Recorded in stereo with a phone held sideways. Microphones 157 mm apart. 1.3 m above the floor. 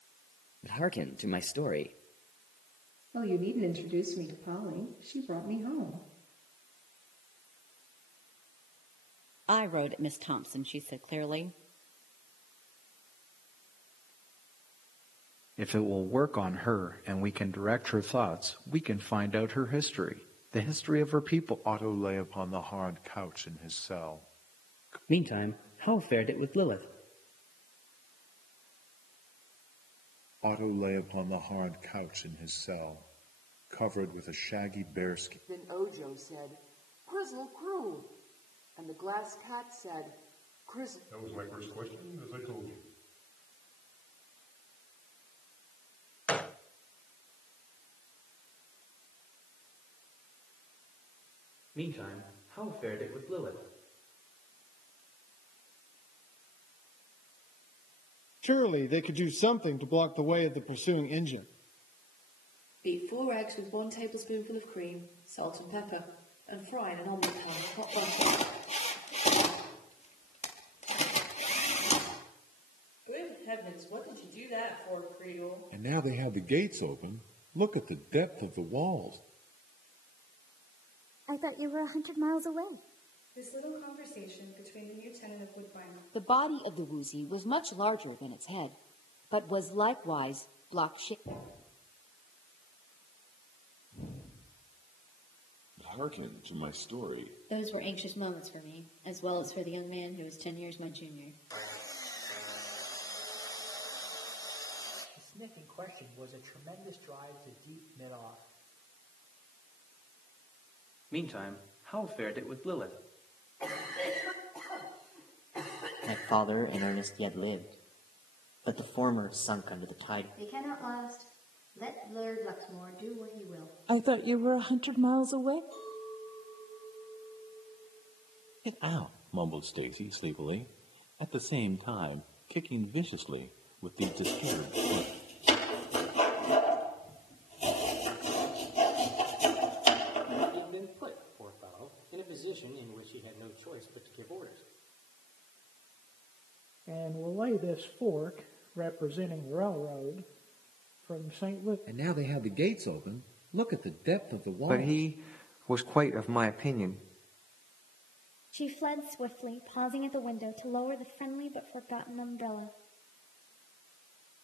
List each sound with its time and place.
0.6 s a man speaking: 60° left (ahead or behind), 0.7 m
3.1 s a woman speaking: 75° right (ahead or behind), 3 m
9.5 s a woman speaking: 50° right (ahead or behind), 0.7 m
15.6 s a man speaking: 10° right (ahead or behind), 0.9 m
21.6 s a man speaking: 5° left (ahead or behind), 0.7 m
25.1 s a man speaking: 60° left (ahead or behind), 0.9 m
30.4 s a man speaking: 80° right, 1.1 m
35.5 s a woman speaking: 20° right (ahead or behind), 3 m
41.1 s a man speaking: 10° right (ahead or behind), 8 m
46.3 s a gunshot: 10° left (ahead or behind), 0.6 m
51.8 s a man speaking: centre (ahead or behind), 4.5 m
58.4 s a man speaking: 50° left (ahead or behind), 0.7 m
62.8 s a woman speaking: 60° left (ahead or behind), 3.5 m
67.2 s a drill: 45° left (ahead or behind), 3.5 m
73.1 s a woman speaking: 65° left (ahead or behind), 7.5 m
75.7 s a man speaking: 60° right (ahead or behind), 1.0 m
81.3 s a woman speaking: 20° right (ahead or behind), 0.9 m
83.3 s a woman speaking: 85° left, 7 m
86.2 s a woman speaking: 35° left (ahead or behind), 0.8 m
91.2 s a thud: 55° left (ahead or behind), 4.5 m
95.8 s a man speaking: 40° right (ahead or behind), 1.7 m
97.5 s a woman speaking: 45° left (ahead or behind), 2 m
101.5 s sawing: 20° left (ahead or behind), 3 m
105.2 s a man speaking: 25° right (ahead or behind), 5 m
111.1 s a man speaking: 5° left (ahead or behind), 3 m
113.6 s a cough: 15° left (ahead or behind), 8.5 m
116.1 s a man speaking: 35° left (ahead or behind), 1.8 m
120.4 s a woman speaking: 10° left (ahead or behind), 9 m
123.9 s a woman speaking: 35° right (ahead or behind), 1.0 m
125.7 s a clink: 40° left (ahead or behind), 9.5 m
128.7 s a man speaking: 40° right (ahead or behind), 0.9 m
134.0 s chopping: 45° left (ahead or behind), 4.5 m
140.5 s a man speaking: 30° right (ahead or behind), 4 m
146.9 s a man speaking: 10° right (ahead or behind), 1.2 m
151.9 s a man speaking: 80° right, 0.9 m
154.7 s a man speaking: 10° right (ahead or behind), 1.0 m
158.5 s a woman speaking: 50° left (ahead or behind), 1.2 m